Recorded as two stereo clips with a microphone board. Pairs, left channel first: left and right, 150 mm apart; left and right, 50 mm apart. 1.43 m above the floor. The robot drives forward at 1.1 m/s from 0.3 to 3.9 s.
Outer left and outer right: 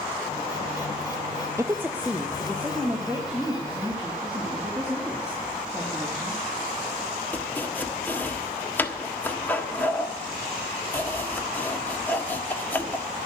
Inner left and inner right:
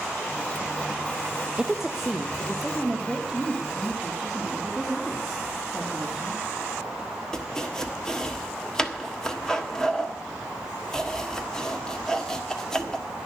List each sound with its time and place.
1.6 s a woman speaking: 20° right (ahead or behind), 0.6 m; by 6.4 s 5° right (ahead or behind), 3 m
7.3 s chopping: 10° left (ahead or behind), 1.3 m